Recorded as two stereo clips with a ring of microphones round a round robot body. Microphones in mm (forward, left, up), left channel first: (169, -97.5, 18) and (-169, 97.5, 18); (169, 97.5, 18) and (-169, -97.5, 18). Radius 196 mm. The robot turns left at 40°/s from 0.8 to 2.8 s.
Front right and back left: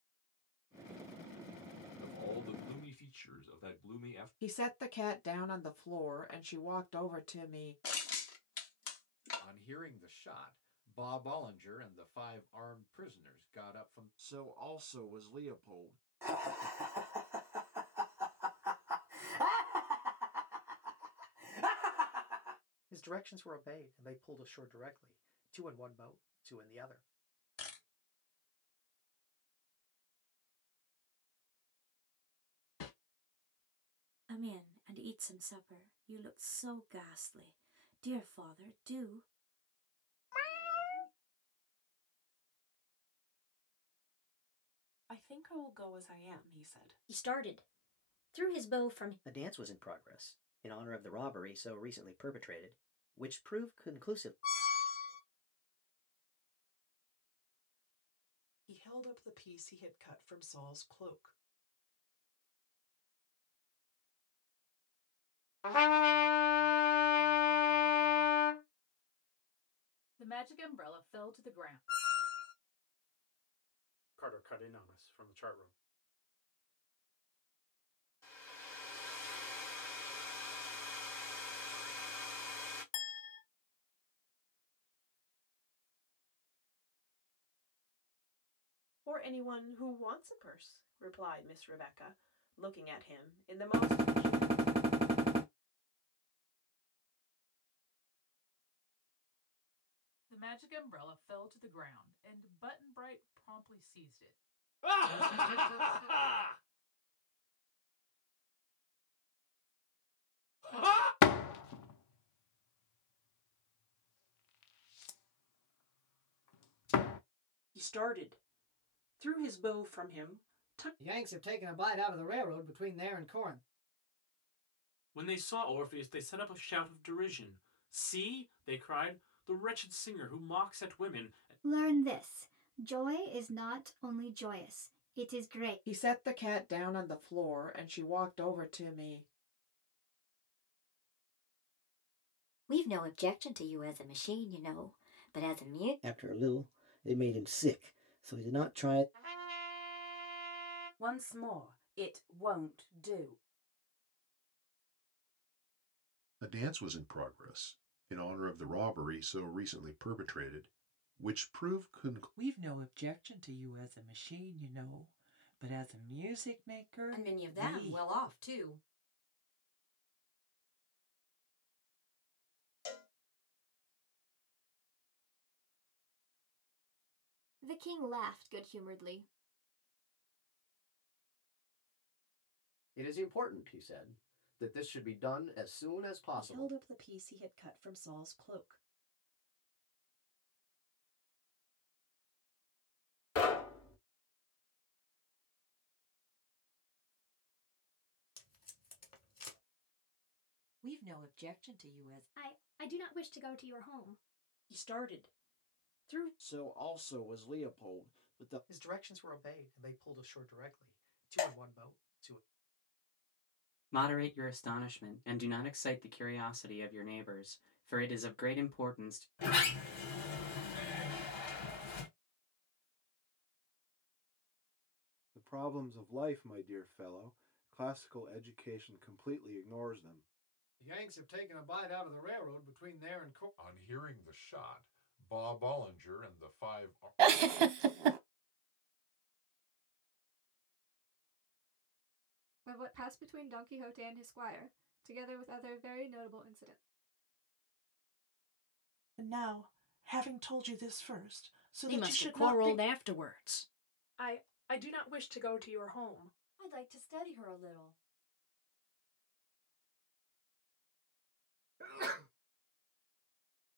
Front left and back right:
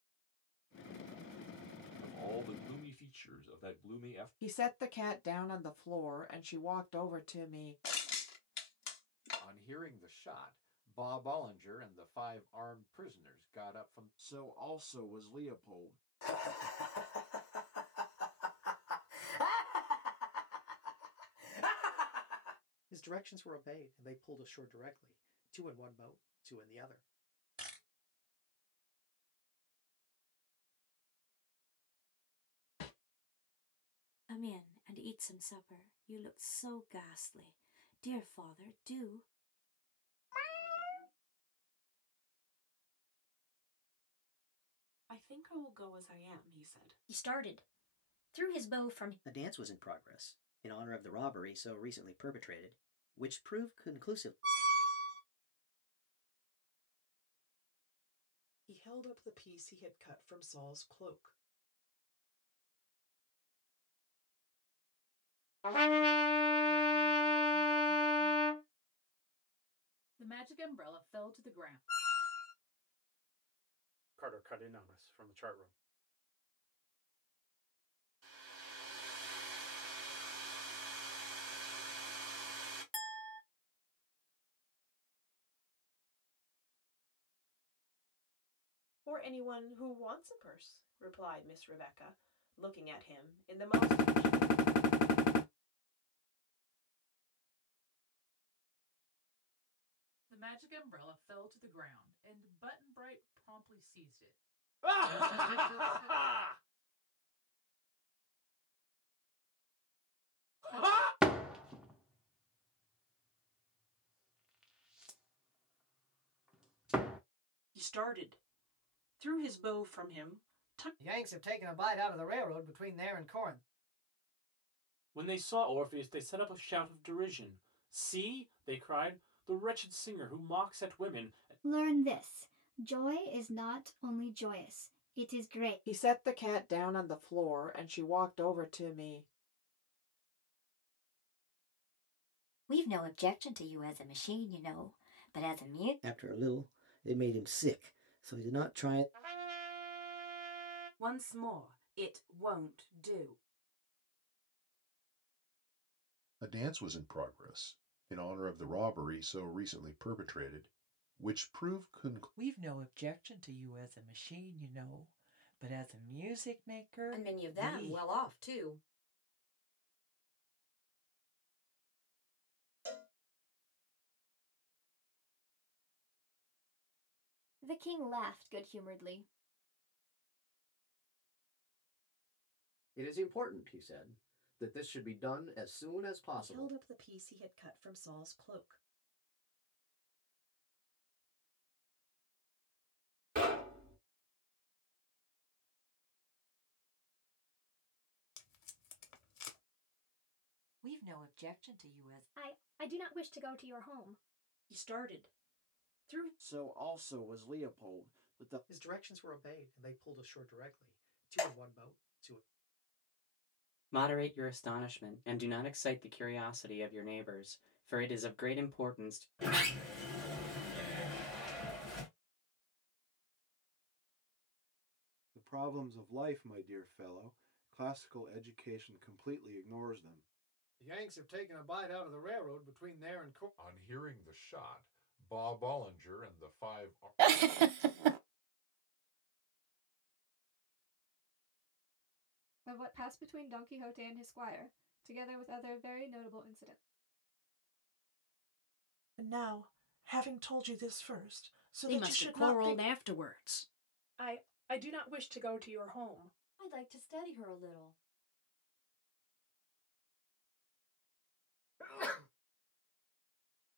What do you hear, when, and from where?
2.0 s a man speaking: 15° left, 1.4 m; by 4.3 s 20° right, 1.4 m
4.4 s a woman speaking: straight ahead, 0.9 m
7.8 s crushing: 10° left, 1.3 m
9.4 s a man speaking: 40° right, 1.2 m
14.2 s a man speaking: 120° left, 0.8 m
16.2 s laughter: 70° left, 1.2 m
22.9 s a man speaking: 50° left, 0.8 m
27.6 s a camera shutter: 75° right, 2 m
32.8 s a whoosh: 10° left, 1.0 m
34.3 s a woman speaking: 95° left, 1.0 m
40.3 s a cat meowing: 15° right, 0.7 m
45.1 s a woman speaking: 120° right, 1.8 m
47.1 s a woman speaking: 20° left, 1.4 m
49.2 s a man speaking: 55° left, 0.7 m
54.4 s a squeak: 90° right, 0.9 m
58.7 s a woman speaking: 40° right, 1.4 m
65.6 s a trumpet: 40° right, 1.1 m
70.2 s a woman speaking: 55° right, 1.5 m
71.9 s a squeak: 10° right, 1.5 m
74.2 s a man speaking: 80° right, 1.7 m
78.2 s a hair dryer: 110° right, 1.6 m
82.9 s a clink: 60° right, 0.9 m
89.1 s a woman speaking: 5° right, 1.8 m
93.7 s a gunshot: 75° left, 0.7 m
100.3 s a woman speaking: 80° right, 2 m
104.8 s laughter: 80° right, 1.1 m
111.2 s a door slam: 65° right, 0.6 m
117.8 s a woman speaking: 130° right, 1.5 m
121.0 s a man speaking: 135° right, 1.6 m
125.2 s a man speaking: 70° right, 1.5 m
131.6 s a woman speaking: 160° left, 1.2 m
135.9 s a woman speaking: 25° left, 1.1 m
142.7 s a woman speaking: 5° left, 1.3 m
146.0 s a man speaking: 155° right, 0.7 m
149.1 s a trumpet: 150° right, 0.9 m
151.0 s a woman speaking: 135° right, 0.9 m
156.4 s a man speaking: 140° left, 0.7 m
162.4 s a woman speaking: 165° left, 0.7 m
167.1 s a woman speaking: 10° left, 1.8 m
172.8 s a cowbell: 65° right, 0.8 m
177.6 s a woman speaking: 130° left, 0.8 m
183.0 s a man speaking: 50° right, 1.1 m
186.4 s a woman speaking: 175° right, 0.7 m
193.3 s knocking: 85° right, 1.5 m
198.4 s tape being pulled: 45° left, 1.1 m
200.8 s a woman speaking: 150° right, 1.2 m
202.4 s a woman speaking: 70° right, 1.1 m
204.7 s a woman speaking: 100° right, 1.4 m
206.4 s a man speaking: 80° right, 0.6 m
208.7 s a man speaking: 20° right, 1.5 m
211.4 s dripping: 5° left, 1.7 m
213.9 s a man speaking: 10° left, 1.2 m
219.4 s a sliding door: 60° right, 1.6 m
225.3 s a man speaking: 130° right, 0.7 m
230.8 s a man speaking: 60° right, 1.7 m
233.6 s a man speaking: 50° right, 1.5 m
237.2 s a giggle: straight behind, 0.6 m
242.7 s a woman speaking: 130° left, 0.9 m
249.2 s a woman speaking: 150° right, 1.0 m
251.9 s a woman speaking: straight ahead, 0.8 m
254.2 s a woman speaking: 80° right, 1.8 m
256.6 s a woman speaking: 15° left, 1.4 m
261.8 s a sneeze: 115° left, 0.8 m